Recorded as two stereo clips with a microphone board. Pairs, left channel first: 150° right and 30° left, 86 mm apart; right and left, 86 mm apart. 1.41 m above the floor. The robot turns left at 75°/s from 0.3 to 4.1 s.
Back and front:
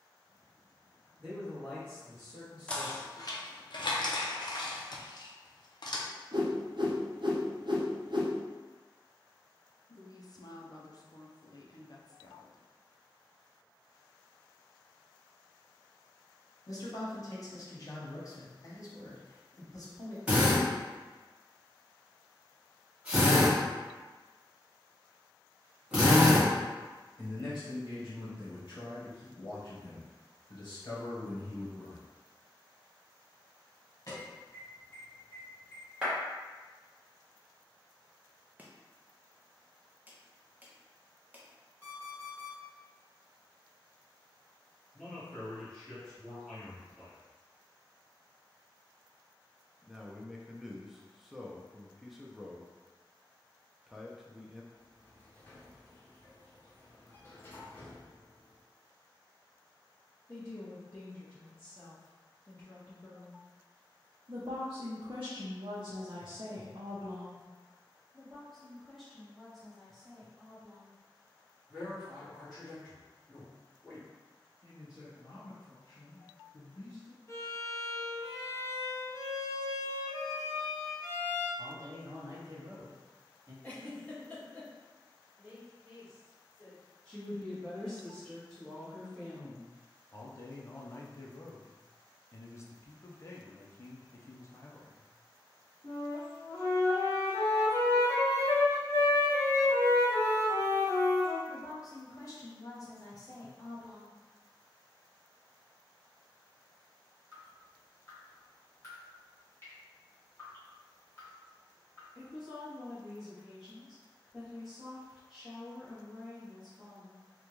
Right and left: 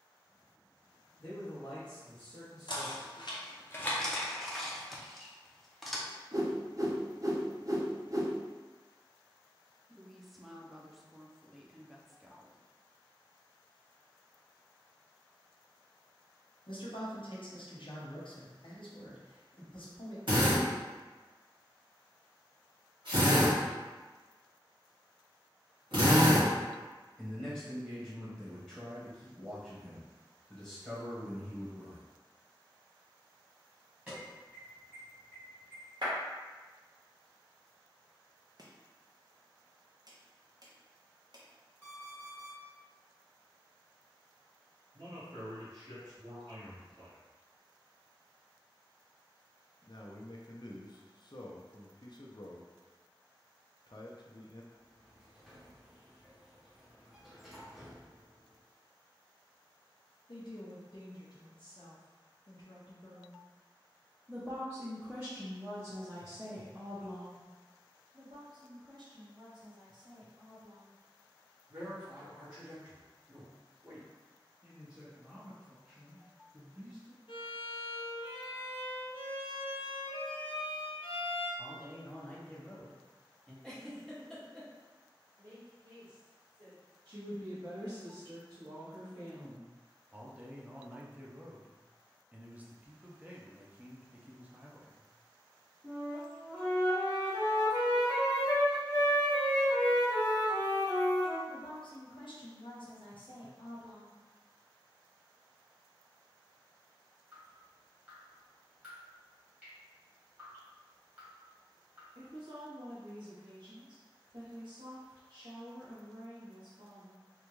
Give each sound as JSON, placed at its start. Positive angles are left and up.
{"t": 1.2, "sound": "a man speaking", "azimuth_deg": -30, "distance_m": 0.9}
{"t": 2.7, "sound": "knocking", "azimuth_deg": -70, "distance_m": 0.6}
{"t": 6.3, "sound": "a whoosh", "azimuth_deg": 45, "distance_m": 0.6}
{"t": 9.9, "sound": "a woman speaking", "azimuth_deg": 180, "distance_m": 0.5}
{"t": 16.7, "sound": "a man speaking", "azimuth_deg": -105, "distance_m": 1.0}
{"t": 20.3, "sound": "a drill", "azimuth_deg": 110, "distance_m": 1.9}
{"t": 27.2, "sound": "a man speaking", "azimuth_deg": 170, "distance_m": 1.1}
{"t": 34.1, "sound": "an alarm", "azimuth_deg": 160, "distance_m": 1.5}
{"t": 36.0, "sound": "a clap", "azimuth_deg": 110, "distance_m": 1.5}
{"t": 38.6, "sound": "chopping", "azimuth_deg": 95, "distance_m": 0.6}
{"t": 41.8, "sound": "an alarm clock", "azimuth_deg": 150, "distance_m": 1.4}
{"t": 44.9, "sound": "a man speaking", "azimuth_deg": 130, "distance_m": 1.7}
{"t": 49.8, "sound": "a man speaking", "azimuth_deg": -55, "distance_m": 0.6}
{"t": 54.7, "sound": "a sliding door", "azimuth_deg": 175, "distance_m": 0.7}
{"t": 60.3, "sound": "a woman speaking", "azimuth_deg": -90, "distance_m": 0.6}
{"t": 64.3, "sound": "a woman speaking", "azimuth_deg": 10, "distance_m": 0.7}
{"t": 68.1, "sound": "a woman speaking", "azimuth_deg": 120, "distance_m": 1.4}
{"t": 71.7, "sound": "a man speaking", "azimuth_deg": 120, "distance_m": 1.8}
{"t": 74.6, "sound": "a man speaking", "azimuth_deg": 165, "distance_m": 1.5}
{"t": 77.3, "sound": "a violin", "azimuth_deg": -95, "distance_m": 0.7}
{"t": 81.6, "sound": "a man speaking", "azimuth_deg": -15, "distance_m": 0.8}
{"t": 83.6, "sound": "a giggle", "azimuth_deg": -165, "distance_m": 0.7}
{"t": 85.4, "sound": "a woman speaking", "azimuth_deg": 125, "distance_m": 2.0}
{"t": 87.0, "sound": "a woman speaking", "azimuth_deg": 130, "distance_m": 1.1}
{"t": 90.1, "sound": "a man speaking", "azimuth_deg": 160, "distance_m": 0.5}
{"t": 95.8, "sound": "a flute", "azimuth_deg": 155, "distance_m": 1.9}
{"t": 101.5, "sound": "a woman speaking", "azimuth_deg": -105, "distance_m": 0.9}
{"t": 107.3, "sound": "dripping", "azimuth_deg": 155, "distance_m": 1.8}
{"t": 112.2, "sound": "a woman speaking", "azimuth_deg": 115, "distance_m": 1.0}